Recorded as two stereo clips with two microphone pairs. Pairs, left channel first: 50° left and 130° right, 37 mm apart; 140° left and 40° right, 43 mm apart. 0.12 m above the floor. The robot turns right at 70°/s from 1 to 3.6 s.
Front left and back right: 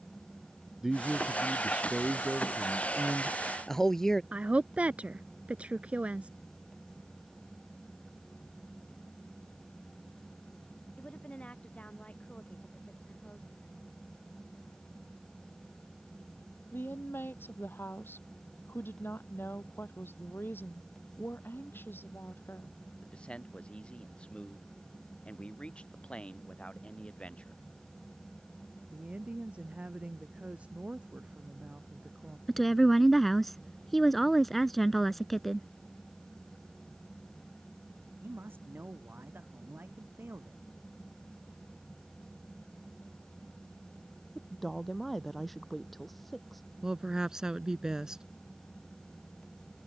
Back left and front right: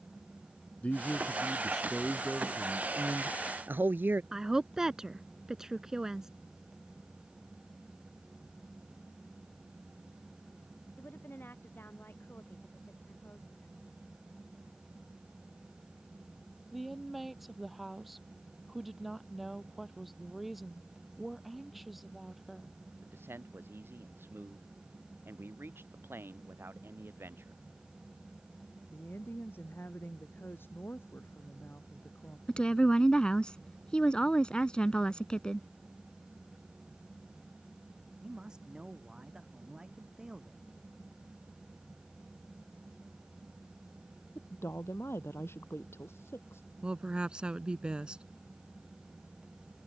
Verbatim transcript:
These were to be disposed of in the end. A whole year. I hope better, Petruchio answered. It would have been an act of downright cruelty to forbid the proposal. The inmates of the house, who did not know what was the reason, were anxious about her. The descent was easy and smooth, and we reached the plain without any adventure. The Indians inhabiting the coast northward from the mouth of the Columbia. To everyone in the house, he was always as gentle as a kitten. You must know why the home life had failed him. What dog am I that I should wait till six? Well, perhaps that would be best.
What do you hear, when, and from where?
0.8 s a man speaking: 155° left; by 2.9 s 75° right
3.0 s a man speaking: 70° right; by 4.2 s 25° right
4.3 s a woman speaking: 110° right
11.0 s a woman speaking: 105° left
16.7 s a woman speaking: 45° left
23.0 s a man speaking: 10° right
28.9 s a woman speaking: 175° left
32.5 s a woman speaking: 125° left
38.2 s a man speaking: 115° right
44.4 s a woman speaking: 135° left
46.8 s a woman speaking: 80° right